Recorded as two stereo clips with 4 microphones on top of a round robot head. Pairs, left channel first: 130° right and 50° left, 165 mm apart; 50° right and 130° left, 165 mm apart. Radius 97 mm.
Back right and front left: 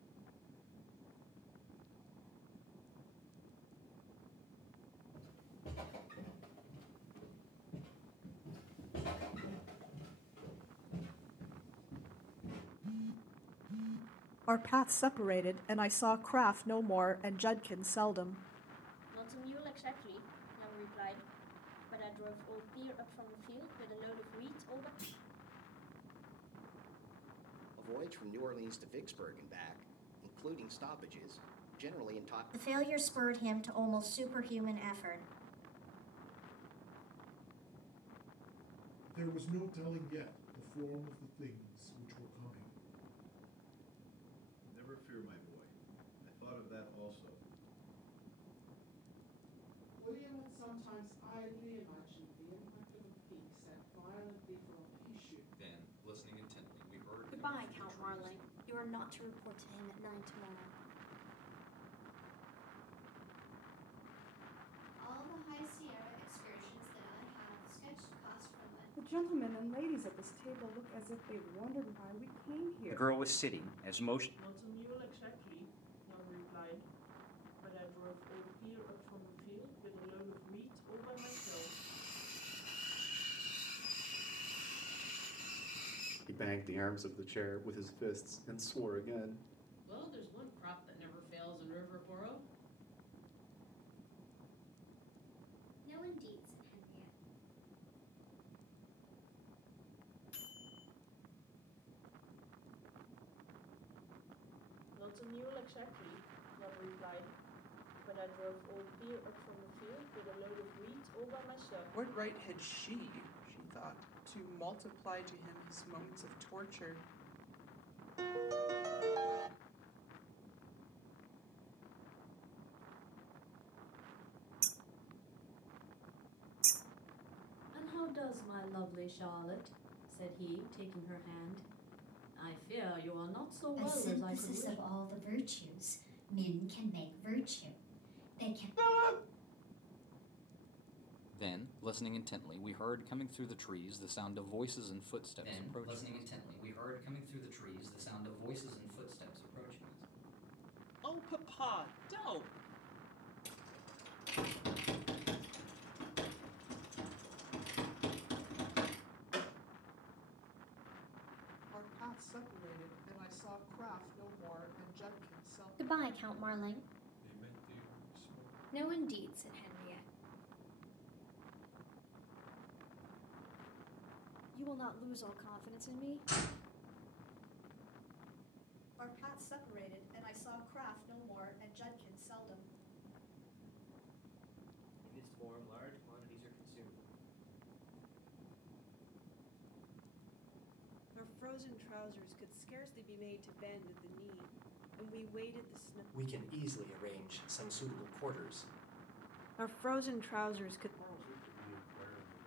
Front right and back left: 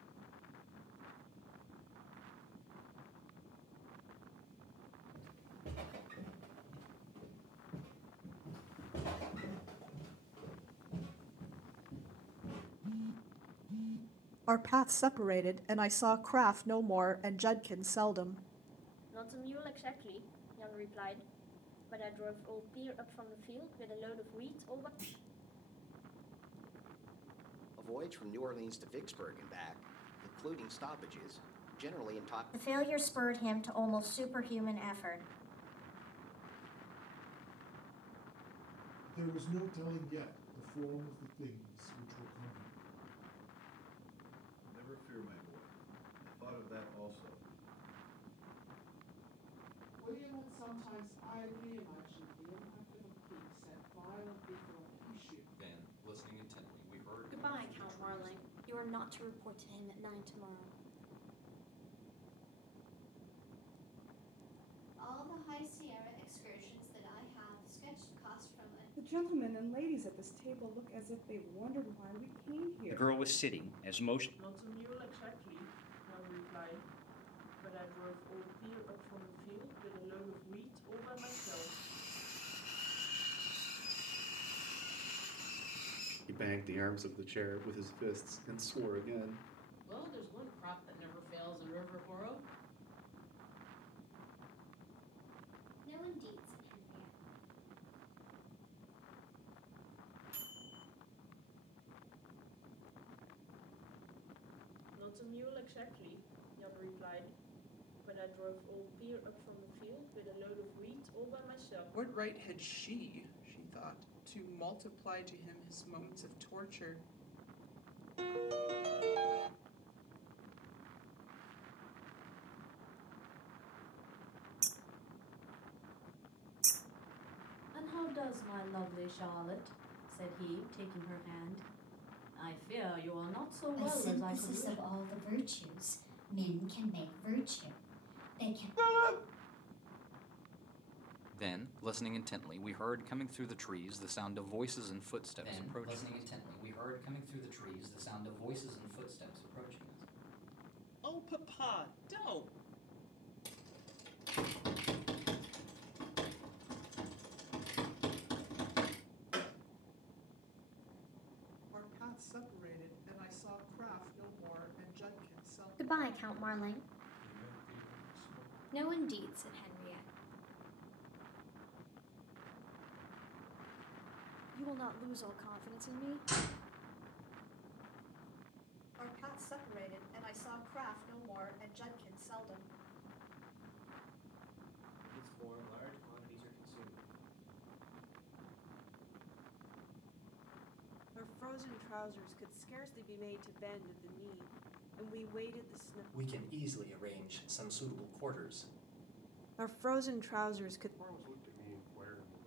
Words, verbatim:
Our paths separated, and I saw Kraft no more and Judkins seldom. Not a mule exactly, Young replied, but I drove old Pier up from the field with a load of wheat all back. A voyage from New Orleans to Vicksburg and back, including stoppages, generally in top. The failure spurred him to almost superhuman effort. There was no telling yet the form of the things which were coming. Never fear, my boy. I thought of that also. William would sometimes idly imagine the impact of a peak set violently for a peace ship. Then, listening intently, we heard... Goodbye, Count Marling. You are not to report to him at nine tomorrow. All the High Sierra excursions that I have sketched cost from them. The gentlemen and ladies at this table look as if they wondered why we came here. The girl was sitting, as motion... Not a mule exactly, Young replied, but I drove old Pier up from the field with a load of wheat all by myself. He banged the arms of the chair with his fists and swore again. Well, there's one crop that never fails in Riverboro. No, indeed, said Henriette. Not a mule exactly, Young replied, but I drove old Pier up from the field with a load of wheat all by myself. What right had she, she thought, to multiply to him his moments of torture? And how does my lovely Charlotte? Said he, taking her hand. I fear you are not so well as I could wish. The synthesis of all the virtues, men can make virtue. They can... Then, listening intently, we heard coming through the trees the sound of voices and footsteps then, approaching. Listening intently, we heard coming through the trees the sound of voices and footsteps approaching us. Oh, Papa, don't! Our paths separated, and I saw Kraft no more and Judkins seldom. Goodbye, Count Marling. No, indeed, said Henriette. You will not lose all confidence in me. Our paths separated, and I saw Kraft no more and Judkins seldom. In its form, large quantities are consumed. Our frozen trousers could scarcely be made to bend at the knee, and we waded the snow. We can easily arrange some suitable quarters. Our frozen trousers could... Quarrels used to be where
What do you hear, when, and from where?
5.1 s footsteps: 170° left, 3 m; by 9.4 s 140° right, 3.5 m
8.4 s footsteps: 130° right, 6 m; by 12.6 s 100° right, 11 m
12.8 s a phone buzzing: 75° left, 0.6 m
14.5 s a woman speaking: 175° left, 0.5 m
19.1 s a woman speaking: 125° right, 1.8 m
25.0 s a clunk: 150° right, 5 m
27.8 s a man speaking: 45° left, 1.1 m
32.5 s a woman speaking: 30° left, 1.5 m
39.1 s a man speaking: 100° right, 8.5 m
44.7 s a man speaking: 150° right, 6 m
50.0 s a woman speaking: 125° right, 5 m
55.5 s a man speaking: 115° right, 5.5 m
57.3 s a woman speaking: straight behind, 4.5 m
58.7 s a woman speaking: 170° right, 1.7 m
65.0 s a woman speaking: 120° right, 6.5 m
69.0 s a woman speaking: 155° left, 1.6 m
72.9 s a man speaking: 65° right, 0.8 m
74.4 s a woman speaking: 140° right, 8.5 m
81.2 s cutlery clinking: 90° right, 4 m
86.3 s a man speaking: 155° left, 1.7 m
89.9 s a woman speaking: 120° right, 8 m
95.8 s a woman speaking: 100° right, 7.5 m
100.3 s a microwave: 150° right, 2.5 m
105.0 s a woman speaking: 165° left, 4 m
111.9 s a woman speaking: 60° right, 1.6 m
118.2 s a piano: 105° left, 0.7 m
124.6 s hammering: 80° left, 0.9 m
127.7 s a woman speaking: 130° right, 6.5 m
133.8 s a woman speaking: 110° right, 6.5 m
138.8 s a shout: 155° right, 2.5 m
141.3 s a man speaking: 130° right, 0.6 m
145.4 s a man speaking: 110° right, 8 m
151.0 s a woman speaking: 80° right, 1.2 m
153.4 s a rattle: 115° right, 4 m
159.3 s a gunshot: 145° right, 3.5 m
161.7 s a woman speaking: 165° left, 4.5 m
165.8 s a woman speaking: 10° left, 1.4 m
167.2 s a man speaking: 120° right, 7 m
168.7 s a woman speaking: 105° right, 2 m
174.5 s a woman speaking: straight behind, 1.0 m
176.3 s a door slam: 140° right, 7 m
179.0 s a woman speaking: 135° right, 3 m
185.0 s a man speaking: 170° right, 5.5 m
191.2 s a woman speaking: 115° right, 1.4 m
196.1 s a man speaking: 170° right, 3.5 m
199.6 s a woman speaking: 165° left, 0.8 m
201.0 s a man speaking: 165° right, 3 m